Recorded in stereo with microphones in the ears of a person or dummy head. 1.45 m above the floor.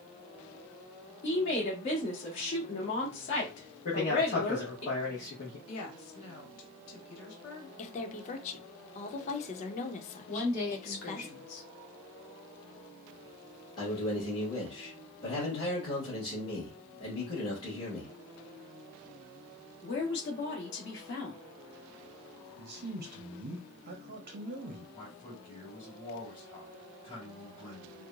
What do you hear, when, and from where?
1.2 s a woman speaking: 60° left (ahead or behind), 1.6 m
3.9 s a man speaking: 55° left (ahead or behind), 1.1 m
5.7 s a woman speaking: 80° left, 1.2 m
7.8 s a woman speaking: 40° left (ahead or behind), 0.7 m
10.3 s a woman speaking: 55° left (ahead or behind), 1.6 m
13.8 s a man speaking: 35° left (ahead or behind), 2.5 m
19.8 s a woman speaking: 60° left (ahead or behind), 1.2 m
22.6 s a man speaking: 45° right (ahead or behind), 0.7 m
24.9 s a man speaking: 45° left (ahead or behind), 2.5 m